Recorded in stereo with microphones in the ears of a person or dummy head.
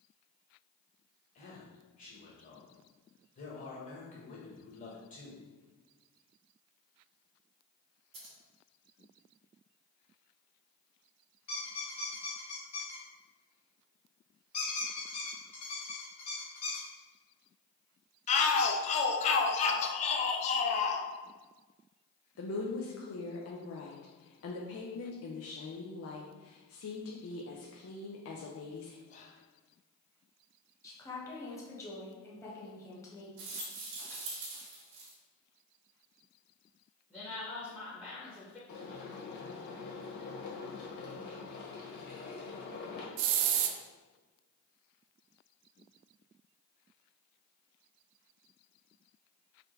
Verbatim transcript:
And, she went on, there are American women who love it too. The moon was clear and bright, and the pavement in the shining light seemed to be as clean as a lady's hip. She clapped her hands for joy and beckoning him to meet me. Then I lost my balance and fit.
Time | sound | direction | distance
1.4 | a man speaking | 35° left (ahead or behind) | 1.4 m
8.1 | scissors | 30° right (ahead or behind) | 1.5 m
11.5 | a squeak | 40° left (ahead or behind) | 0.9 m
18.3 | a shout | 40° left (ahead or behind) | 0.6 m
22.4 | a woman speaking | 70° left (ahead or behind) | 0.6 m
29.1 | whispering | 40° left (ahead or behind) | 1.0 m
30.8 | a woman speaking | 15° left (ahead or behind) | 1.2 m
33.4 | a rattle | 60° right (ahead or behind) | 1.5 m
37.1 | a woman speaking | 10° left (ahead or behind) | 0.9 m
38.7 | boiling | 55° left (ahead or behind) | 1.3 m
43.2 | a hiss | 70° right (ahead or behind) | 0.6 m